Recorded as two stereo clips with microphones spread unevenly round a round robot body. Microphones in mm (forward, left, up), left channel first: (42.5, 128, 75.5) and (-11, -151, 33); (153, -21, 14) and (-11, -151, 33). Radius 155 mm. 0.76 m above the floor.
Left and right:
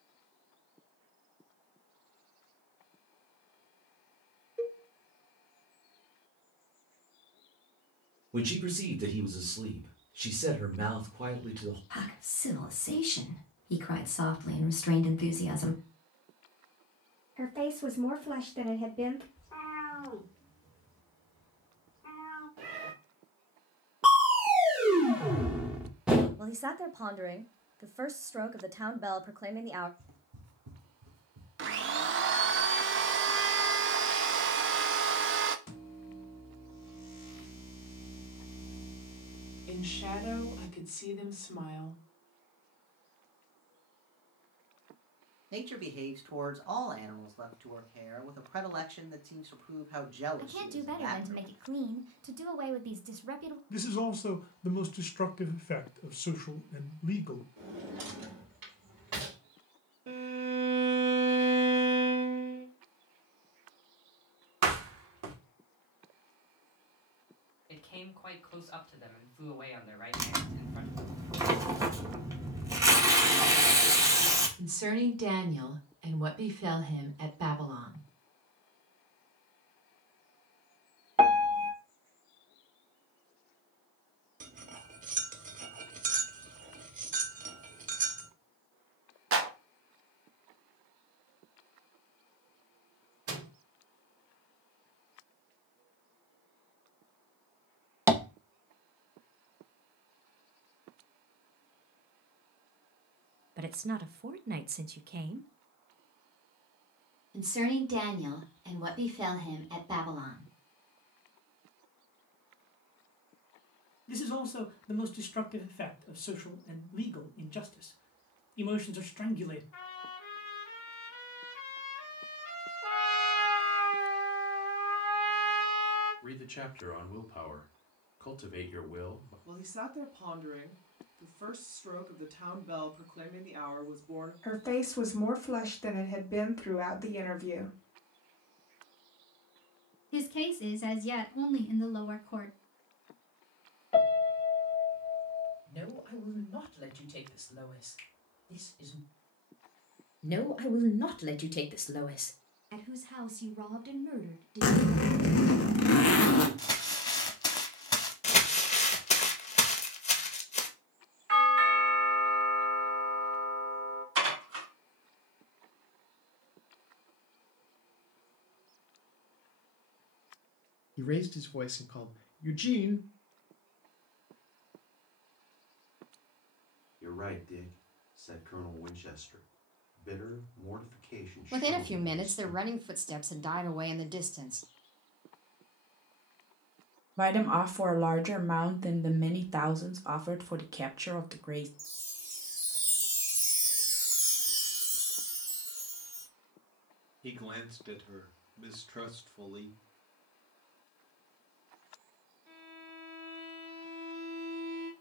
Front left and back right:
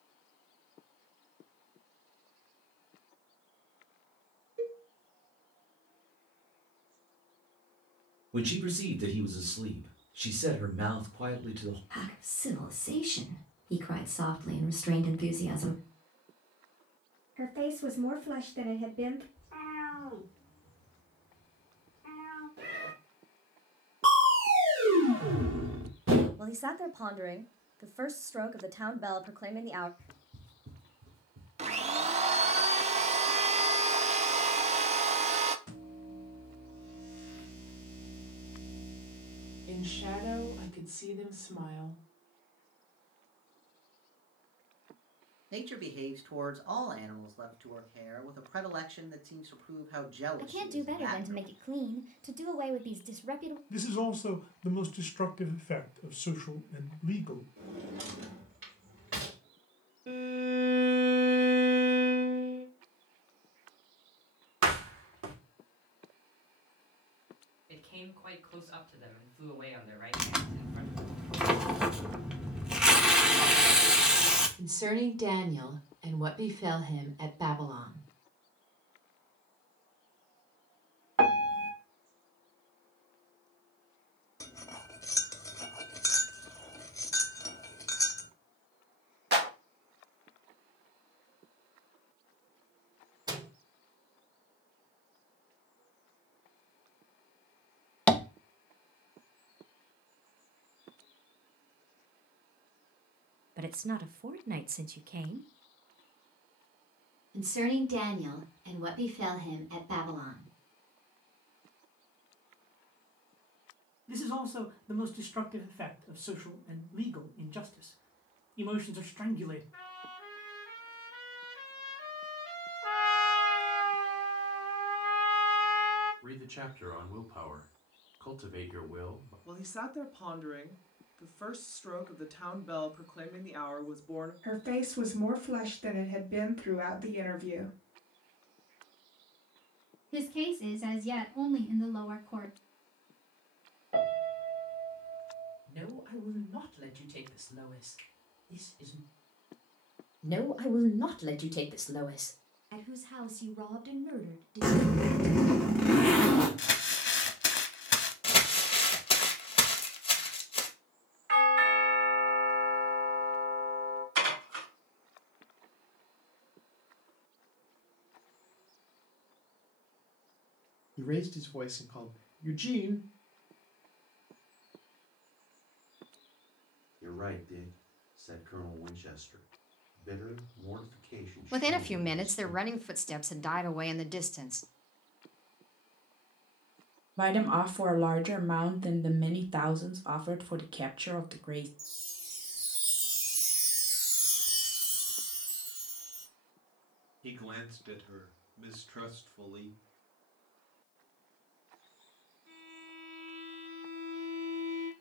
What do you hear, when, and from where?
4.6 s a cowbell: 175° right, 1.6 m
8.3 s a man speaking: 140° right, 1.5 m
11.9 s a woman speaking: 120° left, 1.5 m
17.4 s a woman speaking: 155° right, 0.9 m
19.4 s a cat meowing: 160° left, 1.7 m
22.6 s a cat meowing: 100° right, 1.1 m
24.0 s crushing: 170° left, 0.7 m
26.4 s a woman speaking: 75° right, 0.6 m
30.0 s footsteps: 80° right, 1.3 m; by 31.5 s 140° right, 1.8 m
31.6 s a blender: 85° right, 0.6 m
35.7 s a microwave: 145° left, 3.5 m
39.7 s a woman speaking: 140° left, 2.5 m
45.5 s a man speaking: 120° right, 1.2 m
50.4 s a woman speaking: 85° right, 0.9 m
53.7 s a man speaking: 25° left, 0.7 m
57.6 s a drawer: 120° right, 2.5 m
60.1 s a violin: 110° right, 2 m
64.6 s a door slam: 130° right, 1.2 m
67.7 s a man speaking: 155° left, 3.5 m
70.1 s tearing paper: 50° right, 0.9 m
74.6 s a woman speaking: 70° right, 1.7 m
81.2 s a piano: 170° right, 0.9 m
84.4 s cutlery clinking: 40° right, 0.8 m
89.3 s a clap: 115° right, 1.2 m
93.3 s a microwave: 70° right, 1.8 m
98.1 s tapping: 35° right, 0.9 m
103.6 s a woman speaking: 115° right, 0.6 m
107.3 s a woman speaking: 175° right, 1.9 m
114.1 s a man speaking: 135° left, 1.3 m
119.7 s a trumpet: 120° left, 1.6 m
122.8 s a trumpet: 175° right, 1.5 m
126.2 s a man speaking: 140° left, 1.3 m
129.4 s a woman speaking: 45° right, 1.7 m
134.4 s a woman speaking: 165° left, 1.5 m
140.1 s a woman speaking: 125° left, 1.1 m
143.9 s a piano: 150° left, 0.7 m
145.7 s a woman speaking: 150° left, 3.5 m
148.0 s a finger snap: 155° left, 3.5 m
150.2 s a woman speaking: 55° left, 0.9 m
152.7 s a woman speaking: 135° right, 0.7 m
154.6 s a zipper: 120° left, 0.6 m
156.6 s crumpling: straight ahead, 0.7 m
158.2 s crumpling: 15° left, 0.8 m
161.3 s a doorbell: 130° right, 2.5 m
164.2 s dishes clattering: 145° right, 2.5 m
171.0 s a man speaking: 90° left, 0.6 m
177.0 s a man speaking: 145° left, 2.5 m
181.5 s a woman speaking: 40° right, 0.7 m
187.2 s a woman speaking: 105° right, 0.9 m
191.8 s a chime: 160° right, 2 m
197.2 s a man speaking: 175° right, 1.3 m
202.5 s a violin: straight behind, 2 m